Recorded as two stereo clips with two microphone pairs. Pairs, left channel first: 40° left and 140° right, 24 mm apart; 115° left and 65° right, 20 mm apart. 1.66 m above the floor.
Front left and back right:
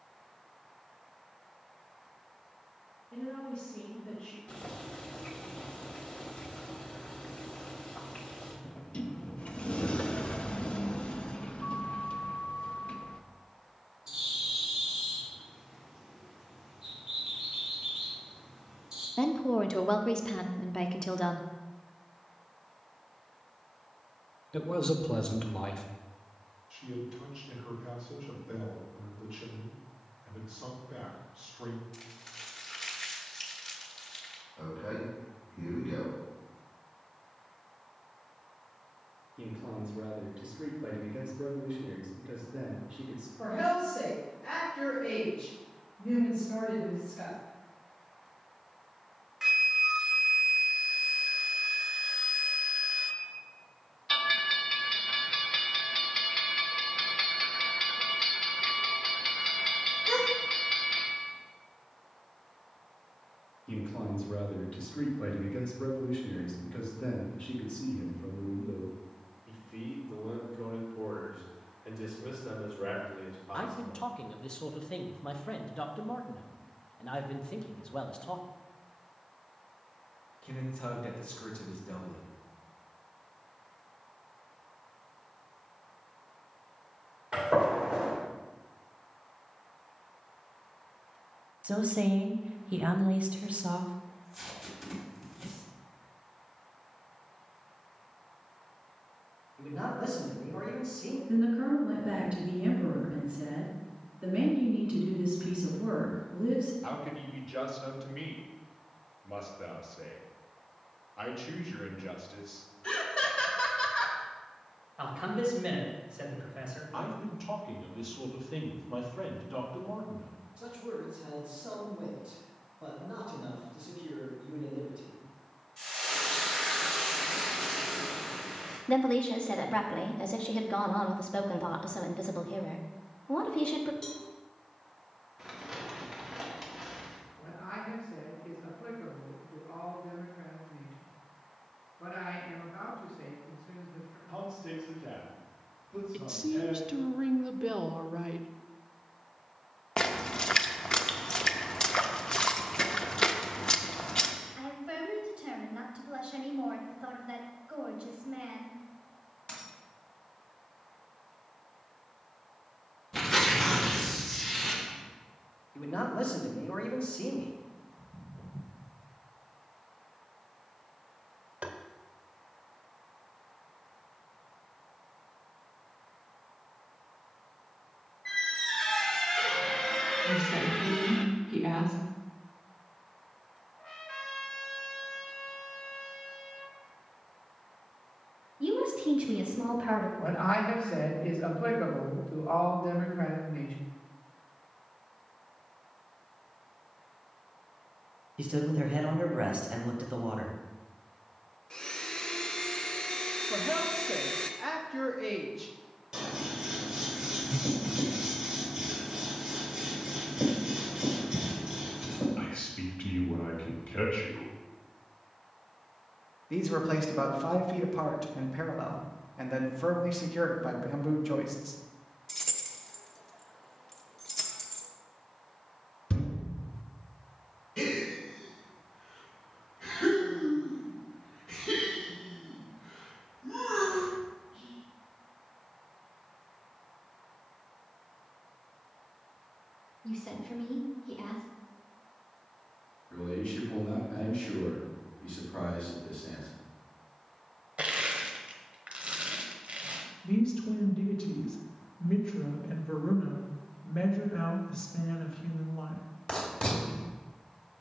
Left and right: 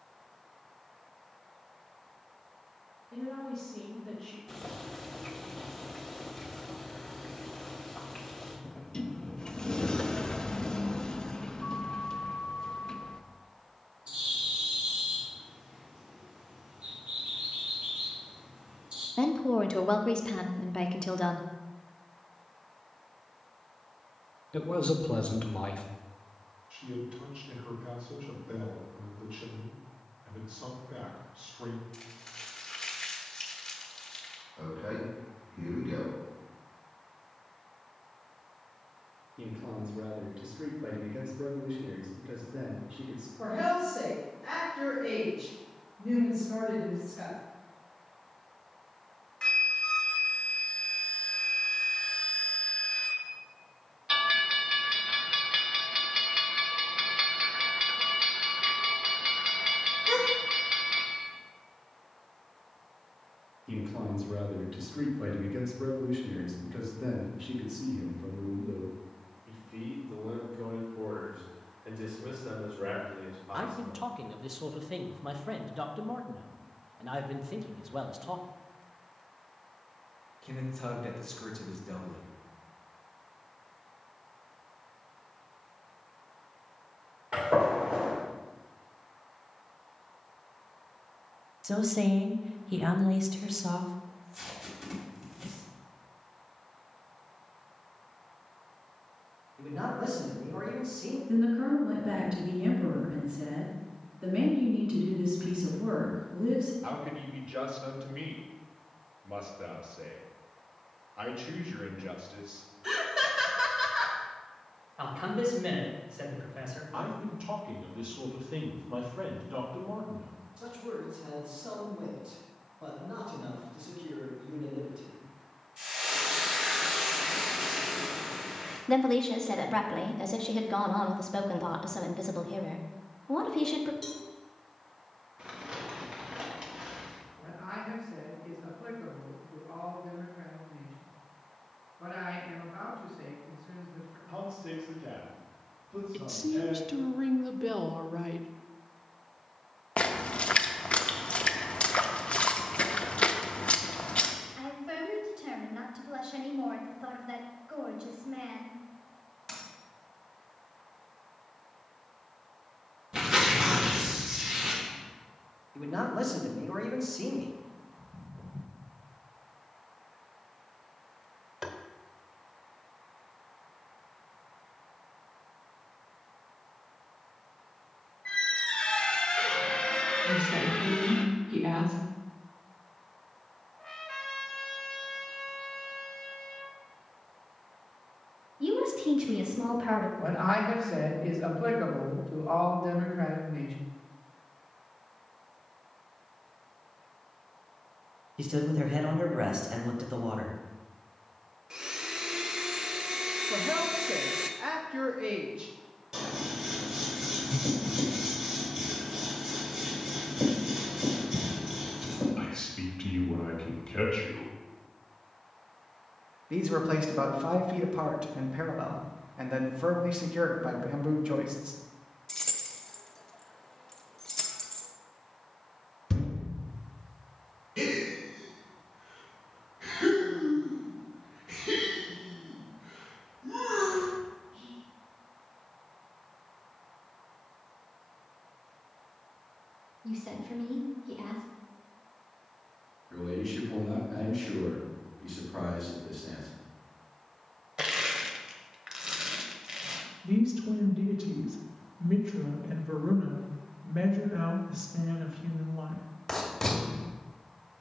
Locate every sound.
3.1 s a woman speaking: straight ahead, 2 m
4.5 s boiling: 20° left, 1.6 m
8.6 s a sliding door: 60° left, 0.5 m
14.1 s a bird: 70° right, 2.0 m
19.2 s a woman speaking: 85° left, 0.6 m
24.5 s a man speaking: 100° left, 0.9 m
26.7 s a man speaking: 60° right, 3 m
31.9 s crumpling: 75° left, 1.3 m
34.6 s a man speaking: 40° right, 2.5 m
39.4 s a man speaking: 95° right, 3.5 m
43.4 s a woman speaking: 5° left, 2.5 m
49.4 s a flute: 155° left, 0.6 m
54.1 s a bell: 25° right, 0.9 m
60.1 s a gasp: 15° right, 1.4 m
63.7 s a man speaking: 5° right, 2 m
69.5 s a man speaking: 45° right, 4 m
73.5 s a man speaking: straight ahead, 0.7 m
80.4 s a man speaking: 35° left, 1.5 m
87.3 s a gunshot: 75° right, 2.5 m
91.6 s a woman speaking: 140° right, 0.7 m
94.1 s tape being pulled: 55° right, 1.6 m
99.6 s a man speaking: 30° right, 3 m
101.3 s a woman speaking: 95° right, 3 m
106.8 s a man speaking: 45° right, 1.3 m
112.8 s laughter: 5° right, 1.5 m
115.0 s a man speaking: 90° right, 2 m
116.9 s a man speaking: 50° right, 1.5 m
120.6 s a man speaking: 85° right, 3.5 m
125.8 s frying: 25° right, 2.5 m
128.9 s a woman speaking: 45° left, 0.9 m
134.0 s a cowbell: 15° left, 1.4 m
135.4 s crumpling: 60° right, 1.5 m
137.4 s a man speaking: 15° left, 3.5 m
144.3 s a man speaking: 65° right, 1.8 m
146.1 s a woman speaking: 140° right, 0.5 m
150.0 s a splash: 100° left, 0.5 m
154.6 s a woman speaking: 100° right, 1.5 m
159.5 s a dropped coin: 35° left, 1.9 m
163.1 s tearing paper: 35° right, 1.2 m
165.8 s a man speaking: 20° left, 1.3 m
168.0 s footsteps: 110° right, 1.9 m
171.6 s tapping: 130° right, 0.6 m
178.2 s a squeak: 95° left, 0.8 m
180.2 s a woman speaking: 70° right, 1.7 m
183.8 s a trumpet: 25° left, 1.5 m
188.6 s a woman speaking: 110° right, 1.2 m
190.2 s a man speaking: 10° left, 1.8 m
198.4 s a man speaking: 105° right, 1.2 m
201.7 s a blender: 10° right, 0.5 m
203.5 s a woman speaking: 55° right, 0.7 m
206.1 s scissors: 90° right, 1.7 m
212.4 s a man speaking: 45° left, 1.3 m
216.5 s a man speaking: 45° right, 1.1 m
222.3 s keys jangling: 90° left, 0.7 m
226.1 s a thud: 30° left, 2.5 m
227.8 s a gasp: 20° right, 2.5 m
234.5 s whispering: 60° right, 3 m
240.0 s a woman speaking: 10° right, 1.9 m
243.1 s a man speaking: 15° left, 3 m
247.8 s crushing: 115° right, 0.9 m
250.2 s a woman speaking: 15° right, 1.3 m
256.3 s writing: 30° left, 1.9 m